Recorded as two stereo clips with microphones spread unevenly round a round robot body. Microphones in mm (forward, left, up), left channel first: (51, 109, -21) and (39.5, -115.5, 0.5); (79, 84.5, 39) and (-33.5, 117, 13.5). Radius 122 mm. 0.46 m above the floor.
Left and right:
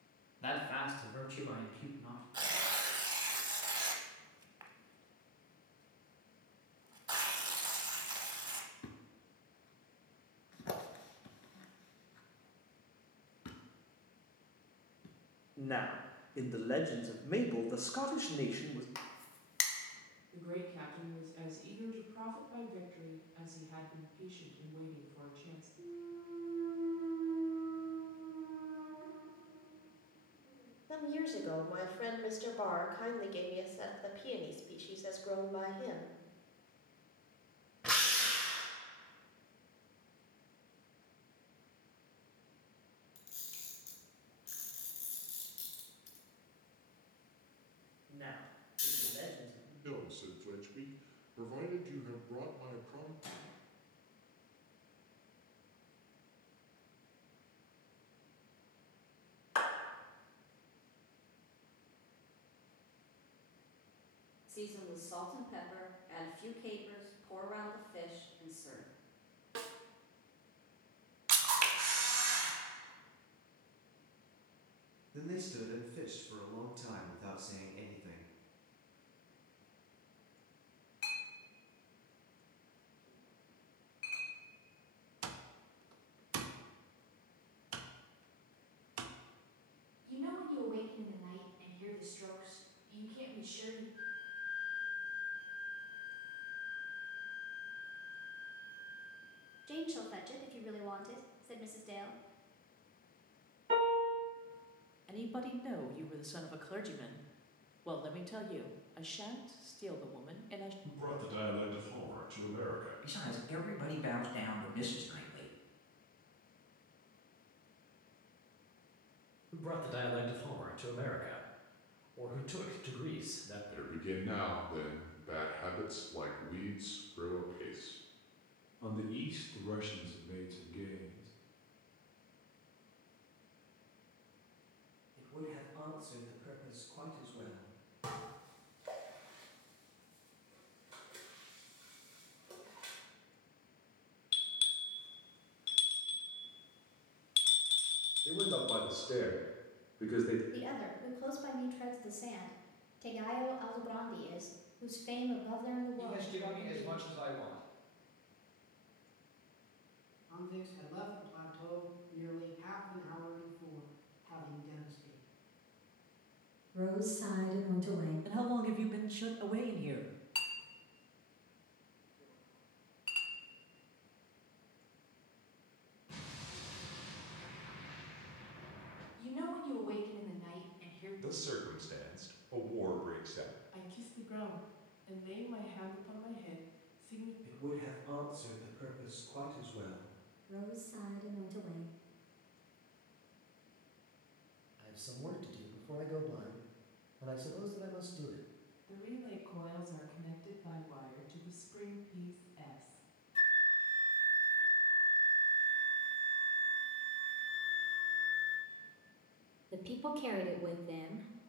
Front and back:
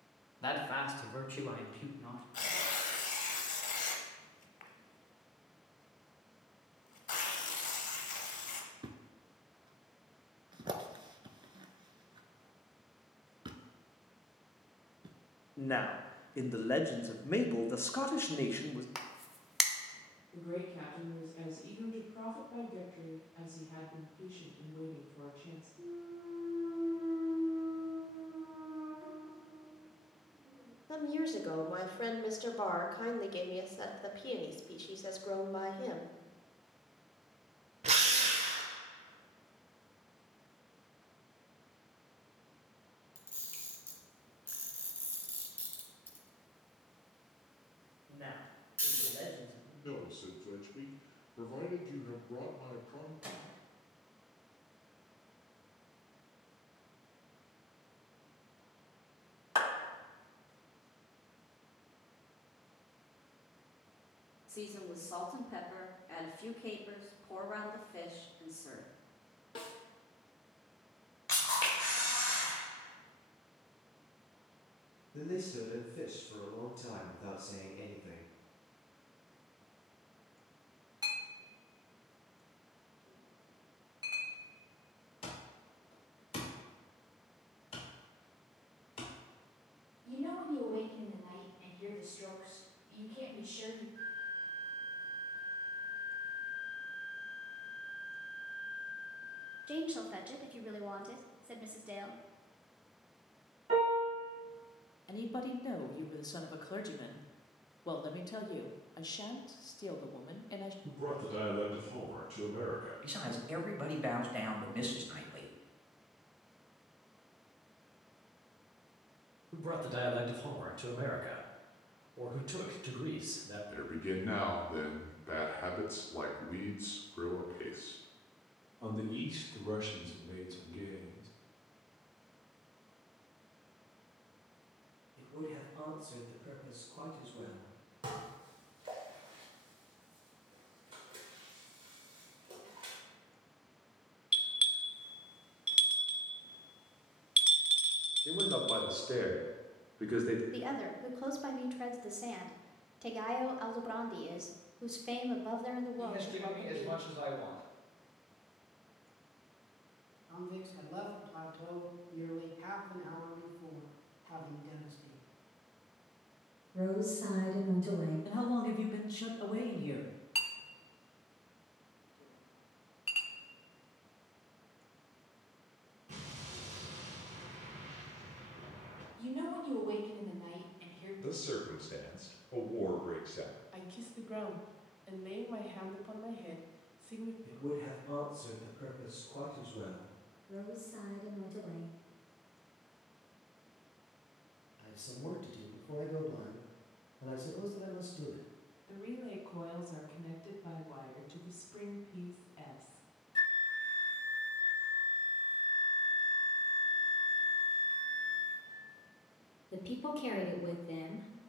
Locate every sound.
0.4 s a man speaking: 40° left, 1.5 m; by 2.2 s 80° left, 2 m
2.3 s tearing paper: 20° right, 0.8 m
8.8 s a thud: 110° left, 0.7 m
15.6 s a man speaking: 50° left, 0.7 m
18.9 s a crack: 85° left, 1.1 m
20.3 s a woman speaking: 95° right, 1.4 m
25.8 s a clunk: 155° right, 0.5 m
30.9 s a woman speaking: 45° left, 1.2 m
37.8 s a drill: 175° left, 0.8 m
43.1 s a camera shutter: 60° left, 2.5 m
48.1 s a man speaking: 130° right, 1.9 m
49.8 s a man speaking: 80° right, 1.0 m
53.2 s a microwave: 90° left, 1.6 m
59.5 s a clap: 105° left, 3 m
64.5 s a woman speaking: 55° left, 1.2 m
69.5 s a snare drum: 75° right, 0.6 m
71.3 s a camera shutter: 95° right, 1.3 m
75.1 s a man speaking: 50° right, 1.3 m
81.0 s a clink: 115° left, 1.5 m
85.2 s an alarm clock: 75° right, 0.6 m
90.0 s a woman speaking: 95° right, 1.7 m
93.9 s a flute: 125° right, 3 m
99.7 s a woman speaking: 170° left, 0.7 m
103.7 s a piano: 150° right, 2 m
105.1 s a woman speaking: 15° left, 0.8 m
110.8 s a man speaking: 155° right, 2.5 m
113.0 s a man speaking: 85° left, 1.9 m
119.5 s a man speaking: 160° left, 1.4 m
123.7 s a man speaking: 60° left, 1.3 m
128.8 s a man speaking: 115° left, 3 m
135.2 s a man speaking: 145° right, 1.7 m
138.0 s dishes clattering: 165° right, 1.0 m
144.3 s a bell: 80° left, 1.3 m
148.2 s a man speaking: 125° left, 1.3 m
150.5 s a woman speaking: 100° left, 1.3 m
156.0 s a man speaking: 155° right, 2.5 m
160.3 s a man speaking: 100° left, 3 m
166.7 s a woman speaking: 135° right, 1.8 m
168.2 s a man speaking: 70° right, 0.8 m
170.3 s a clink: 25° left, 0.7 m
176.1 s an explosion: 155° left, 2 m
179.2 s a woman speaking: 150° left, 2 m
181.2 s a man speaking: 80° right, 1.5 m
183.7 s a woman speaking: 85° left, 1.8 m
187.4 s a man speaking: 80° right, 1.9 m
190.5 s a woman speaking: 125° right, 1.0 m
194.8 s a man speaking: 30° right, 1.1 m
198.9 s a woman speaking: 35° left, 1.4 m
203.3 s a flute: 40° left, 1.5 m
209.7 s a woman speaking: 35° right, 0.9 m